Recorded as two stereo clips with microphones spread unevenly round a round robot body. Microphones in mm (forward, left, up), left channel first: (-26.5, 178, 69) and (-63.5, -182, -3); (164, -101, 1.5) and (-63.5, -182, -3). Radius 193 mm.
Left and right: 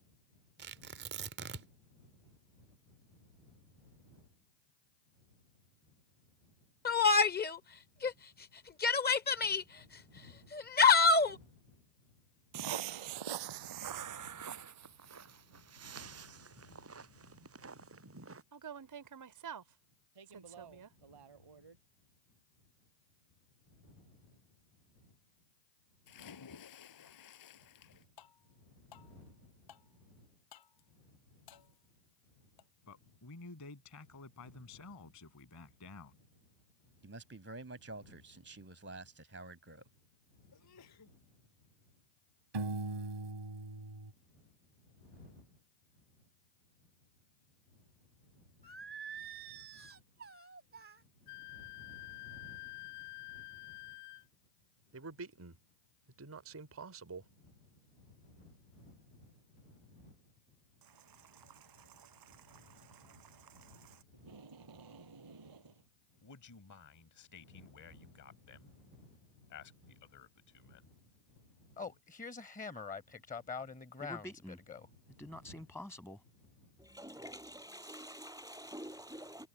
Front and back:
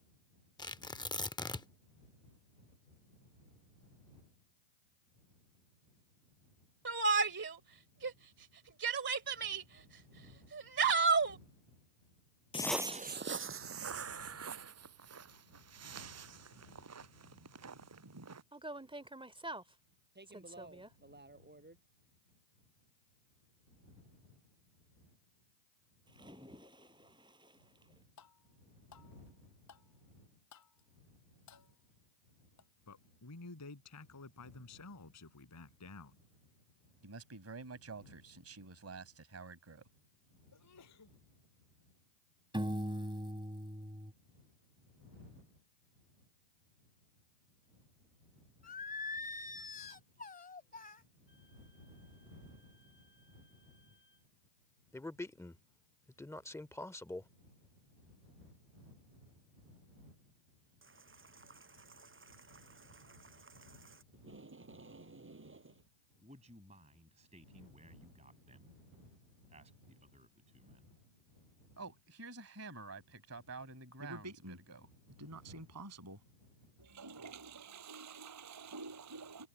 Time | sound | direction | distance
0.6 | tearing paper | 50° right | ?
6.8 | a shout | 150° left | ?
12.5 | footsteps | 45° right | ?
18.5 | a woman speaking | 95° right | ?
20.1 | a woman speaking | 115° right | ?
26.1 | a splash | 120° left | ?
28.2 | tapping | 50° left | ?
32.9 | a man speaking | 35° left | ?
37.0 | a man speaking | 150° right | ?
40.5 | a sneeze | 35° left | ?
42.5 | a piano | 90° right | ?
48.6 | singing | 35° right | ?
51.3 | a flute | 100° left | ?
54.9 | a man speaking | 60° right | ?
60.8 | boiling | 125° right | ?
64.1 | tape being pulled | 125° right | ?
66.2 | a man speaking | 130° left | ?
71.8 | a man speaking | 155° left | ?
74.0 | a man speaking | 170° left | ?
76.8 | a toilet flushing | 175° right | ?